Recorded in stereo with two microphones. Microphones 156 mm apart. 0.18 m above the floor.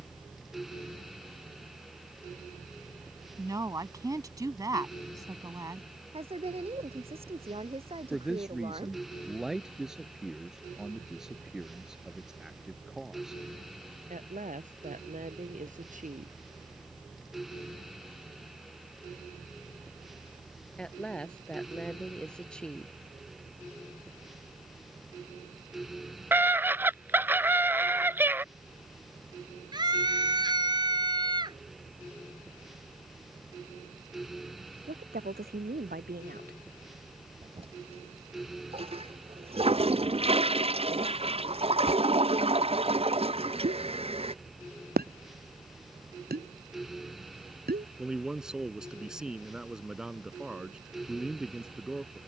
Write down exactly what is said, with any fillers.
No, I can't do that, said the lad. Has there been any inconsistency on his side to create alarm? For this reason, light disappears on the disappearance of its active cause. At last, that landing is achieved. At last, that landing is achieved. What the devil does he mean by being out? Only one soul was to be seen, and that was Madame Defarge, who leaned against the door for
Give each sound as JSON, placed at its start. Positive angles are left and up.
{"t": 3.4, "sound": "a woman speaking", "side_deg": -25}
{"t": 6.1, "sound": "a woman speaking", "side_deg": -40}
{"t": 8.1, "sound": "a man speaking", "side_deg": -5}
{"t": 14.1, "sound": "a woman speaking", "side_deg": -55}
{"t": 20.8, "sound": "a woman speaking", "side_deg": 5}
{"t": 26.3, "sound": "a scream", "side_deg": -15}
{"t": 29.7, "sound": "a scream", "side_deg": -30}
{"t": 34.9, "sound": "a woman speaking", "side_deg": -85}
{"t": 37.4, "sound": "a toilet flushing", "side_deg": -40}
{"t": 43.6, "sound": "a pop", "side_deg": -85}
{"t": 48.0, "sound": "a man speaking", "side_deg": -5}